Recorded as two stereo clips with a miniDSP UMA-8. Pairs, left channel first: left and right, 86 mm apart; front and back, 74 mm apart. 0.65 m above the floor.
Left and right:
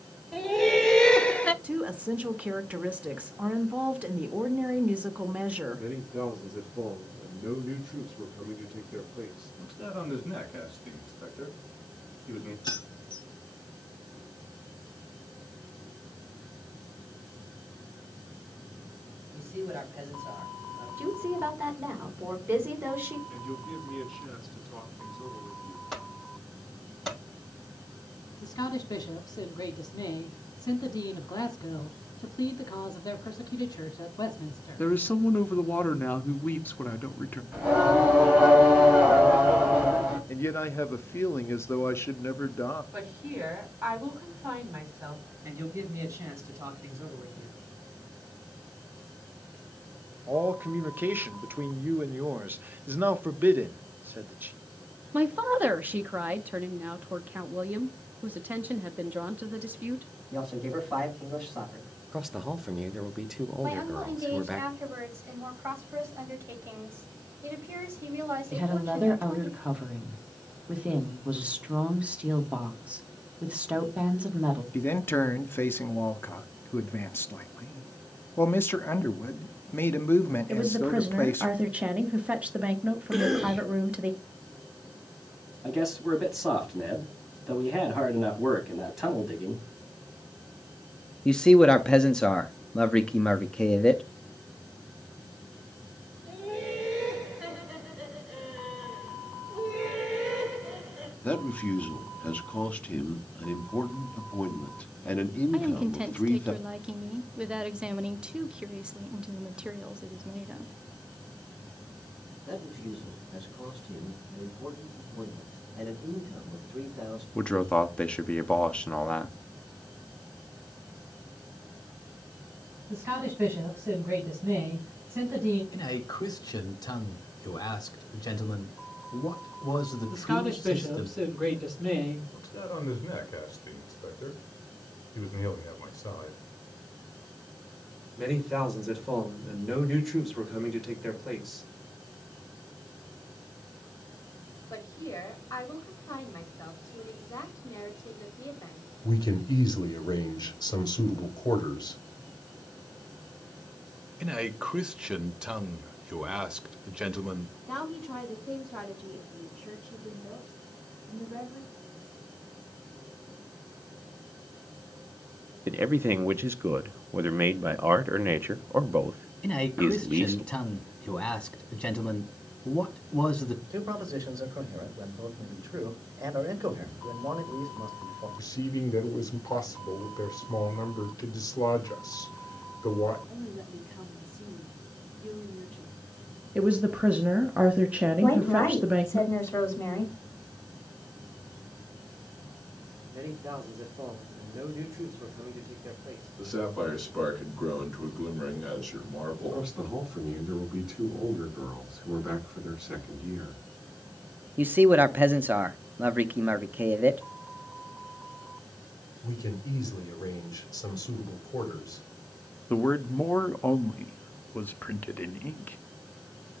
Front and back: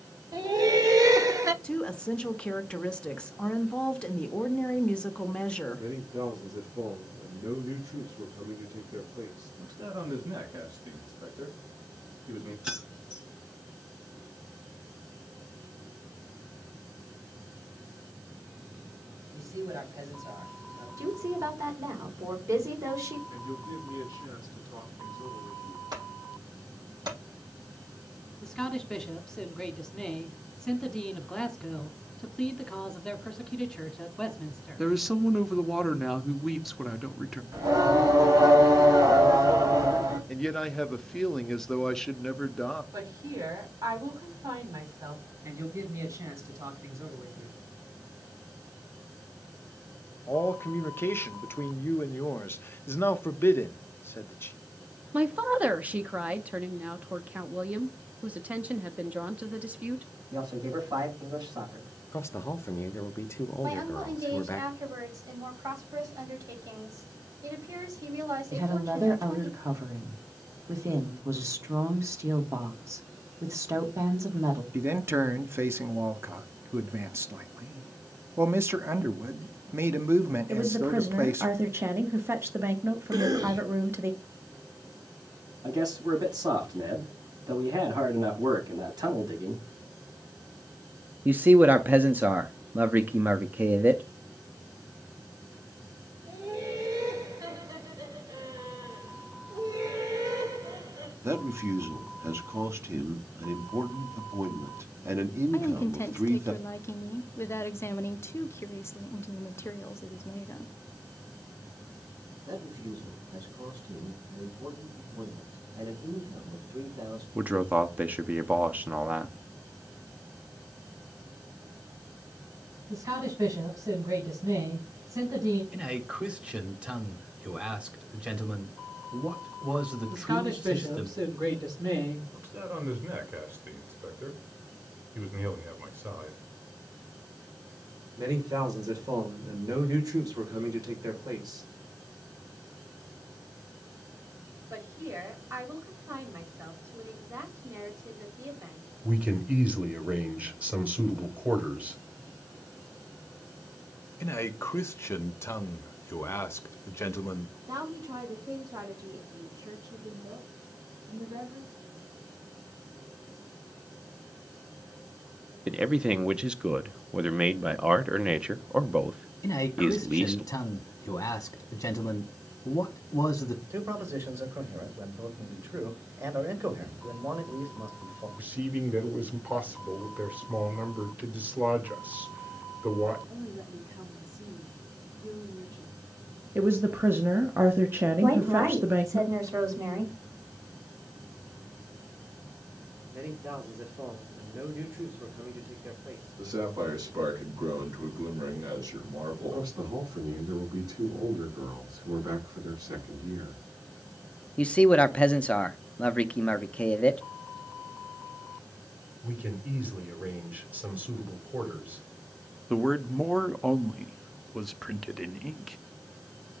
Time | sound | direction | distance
0.3 | laughter | 175° left | 1.9 m
1.6 | a woman speaking | 50° right | 1.0 m
5.8 | a man speaking | 175° right | 5 m
9.6 | a man speaking | 175° right | 5.5 m
12.6 | keys jangling | 105° left | 2.5 m
19.3 | a man speaking | 150° right | 5 m
21.0 | a woman speaking | 150° right | 2.5 m
23.3 | a man speaking | straight behind | 6.5 m
25.9 | a clunk | 175° left | 6.5 m
28.4 | a man speaking | 80° left | 1.2 m
34.8 | a woman speaking | 100° left | 0.7 m
37.5 | singing | 165° right | 4.5 m
40.3 | a man speaking | 80° left | 0.6 m
42.9 | a woman speaking | 160° right | 5 m
45.4 | a man speaking | 145° right | 4 m
50.3 | a man speaking | 35° right | 0.6 m
55.1 | a woman speaking | 135° right | 0.9 m
60.3 | a man speaking | 175° right | 6.5 m
62.1 | a man speaking | 10° right | 0.7 m
63.6 | a woman speaking | 150° right | 3 m
68.5 | a woman speaking | 160° right | 1.5 m
74.7 | a man speaking | 145° left | 0.8 m
80.5 | a woman speaking | 155° right | 1.1 m
83.1 | a cough | 175° right | 1.3 m
85.6 | a man speaking | 175° right | 4.5 m
91.2 | a man speaking | 160° left | 0.6 m
96.3 | laughter | 170° right | 6.5 m
101.2 | a man speaking | 155° left | 1.1 m
105.5 | a woman speaking | 20° right | 0.6 m
112.5 | a man speaking | 175° left | 6 m
117.3 | a man speaking | 150° left | 0.7 m
122.9 | a man speaking | 150° right | 4 m
125.7 | a man speaking | 110° left | 1.6 m
130.1 | a man speaking | straight behind | 7 m
132.3 | a man speaking | 125° left | 2.0 m
138.2 | a man speaking | straight behind | 3 m
144.7 | a woman speaking | 135° left | 2.5 m
149.0 | a man speaking | 115° left | 1.9 m
154.2 | a man speaking | 15° right | 0.8 m
157.7 | a woman speaking | 175° left | 6.5 m
159.3 | a woman speaking | 170° left | 5 m
165.7 | a man speaking | 115° right | 0.6 m
169.4 | a man speaking | 15° left | 0.8 m
173.7 | a man speaking | 130° right | 2 m
178.4 | a man speaking | 120° left | 1.9 m
183.3 | a woman speaking | 165° left | 5 m
186.6 | a woman speaking | 150° right | 0.8 m
188.2 | a woman speaking | 145° left | 2.5 m
193.1 | a man speaking | 130° right | 1.8 m
196.4 | a man speaking | 175° left | 6.5 m
199.5 | a man speaking | 170° right | 6 m
204.6 | a man speaking | 55° right | 0.5 m
209.2 | a man speaking | 120° left | 2.5 m
212.7 | a man speaking | 90° left | 0.6 m